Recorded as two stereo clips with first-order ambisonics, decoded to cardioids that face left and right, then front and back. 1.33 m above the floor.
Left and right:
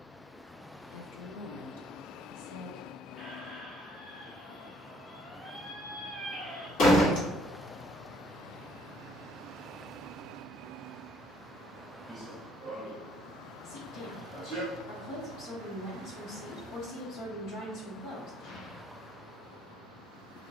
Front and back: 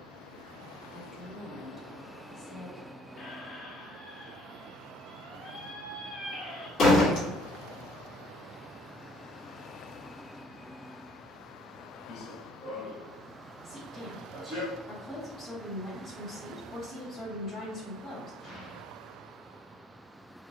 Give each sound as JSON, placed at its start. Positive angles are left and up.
{"t": 0.9, "sound": "a woman speaking", "azimuth_deg": 110, "distance_m": 0.6}
{"t": 3.2, "sound": "a squeak", "azimuth_deg": 25, "distance_m": 0.7}
{"t": 6.8, "sound": "a door slam", "azimuth_deg": 55, "distance_m": 1.7}
{"t": 12.1, "sound": "running footsteps", "azimuth_deg": -20, "distance_m": 1.7}
{"t": 13.6, "sound": "a woman speaking", "azimuth_deg": 75, "distance_m": 1.5}
{"t": 18.4, "sound": "an explosion", "azimuth_deg": 55, "distance_m": 1.1}